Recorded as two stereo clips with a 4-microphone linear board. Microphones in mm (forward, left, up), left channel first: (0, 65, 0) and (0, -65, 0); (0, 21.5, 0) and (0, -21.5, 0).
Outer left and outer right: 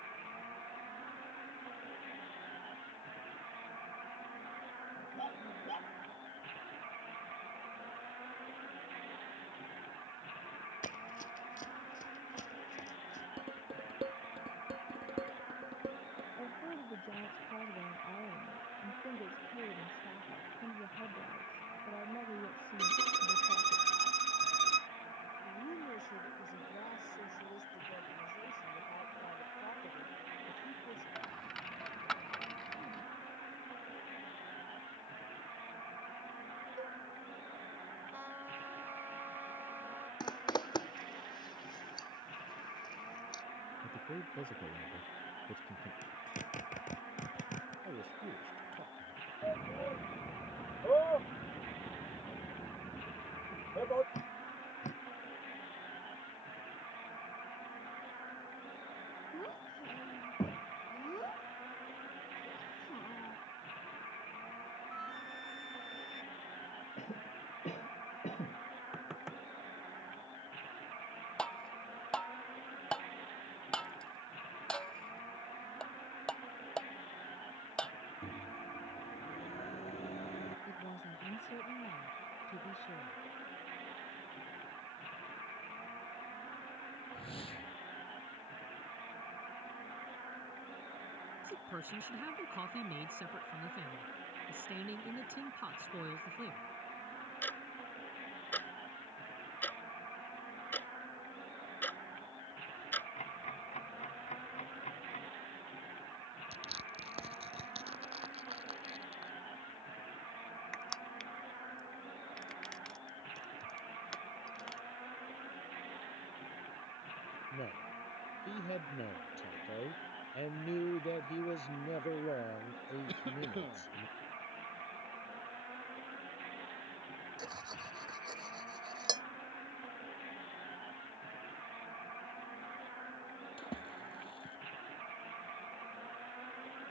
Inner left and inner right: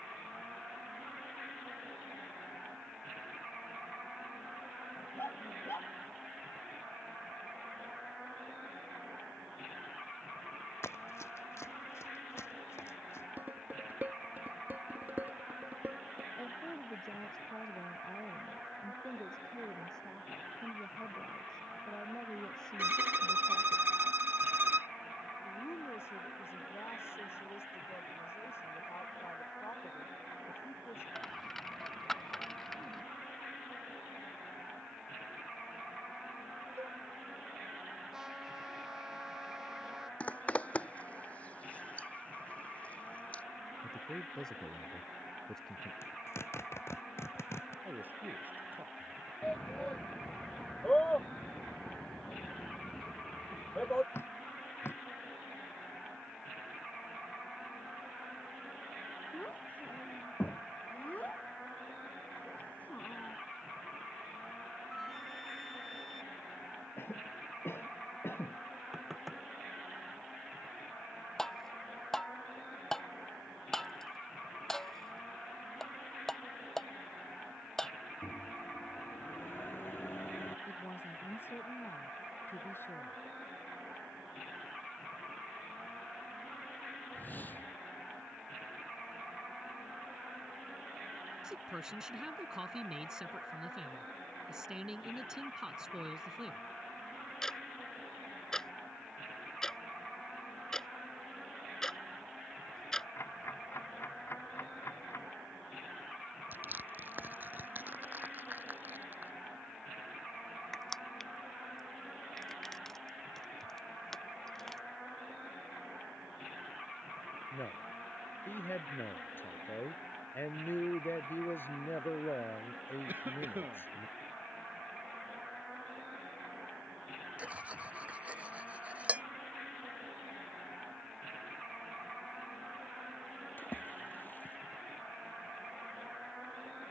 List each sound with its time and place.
5.0 s a dog barking: 65° left (ahead or behind)
10.8 s running footsteps: 80° left; by 13.2 s 70° left (ahead or behind)
13.4 s dishes clattering: 45° right (ahead or behind)
16.4 s a woman speaking: 10° left (ahead or behind)
22.8 s a violin: 50° right (ahead or behind)
25.4 s a woman speaking: 70° left (ahead or behind)
31.1 s a dropped coin: 5° left (ahead or behind)
36.8 s a cowbell: 75° right (ahead or behind)
38.1 s a trumpet: 15° right (ahead or behind)
40.2 s a zipper: 35° left (ahead or behind)
43.8 s a man speaking: 10° left (ahead or behind)
46.0 s a zipper: 80° left
47.9 s a man speaking: 50° right (ahead or behind)
49.4 s a shout: 15° left (ahead or behind)
54.1 s dripping: 70° left (ahead or behind)
59.3 s a child speaking: 35° left (ahead or behind)
64.9 s a flute: centre (ahead or behind)
67.0 s a cough: 65° left (ahead or behind)
68.9 s knocking: 5° right (ahead or behind)
71.4 s tapping: 10° left (ahead or behind)
78.2 s a microwave: 55° left (ahead or behind)
80.7 s a woman speaking: 60° left (ahead or behind)
87.1 s a whoosh: 45° left (ahead or behind)
91.4 s a man speaking: 15° right (ahead or behind)
97.4 s ticking: 15° left (ahead or behind)
103.2 s ticking: 60° left (ahead or behind)
106.5 s crushing: 50° right (ahead or behind)
110.7 s crushing: 5° left (ahead or behind)
117.5 s a man speaking: 55° left (ahead or behind)
123.1 s a cough: 50° right (ahead or behind)
127.4 s cutlery clinking: 35° right (ahead or behind)
133.6 s a splash: 45° left (ahead or behind)